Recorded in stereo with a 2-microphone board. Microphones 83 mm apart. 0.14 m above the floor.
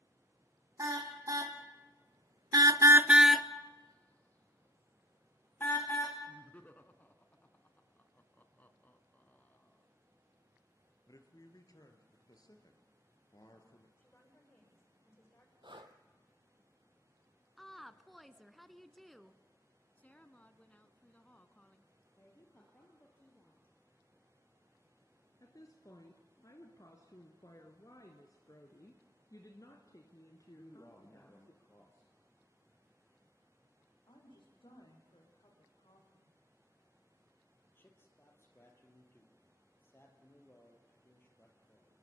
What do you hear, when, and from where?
0.8 s a car horn: 40° right (ahead or behind), 3 m; by 6.2 s 25° left (ahead or behind), 5 m
6.3 s laughter: 20° left (ahead or behind), 1.2 m
11.1 s a man speaking: 50° left (ahead or behind), 3 m
14.0 s a woman speaking: 30° left (ahead or behind), 7.5 m
15.6 s breathing: 65° right (ahead or behind), 1.5 m
17.6 s a woman speaking: 5° left (ahead or behind), 1.0 m
20.0 s a woman speaking: 15° left (ahead or behind), 1.1 m
22.2 s a woman speaking: 25° left (ahead or behind), 3.5 m
25.4 s a woman speaking: 45° left (ahead or behind), 1.9 m
30.5 s a man speaking: 30° left (ahead or behind), 3 m
34.1 s a woman speaking: 80° left, 7.5 m
37.6 s a man speaking: 25° left (ahead or behind), 4 m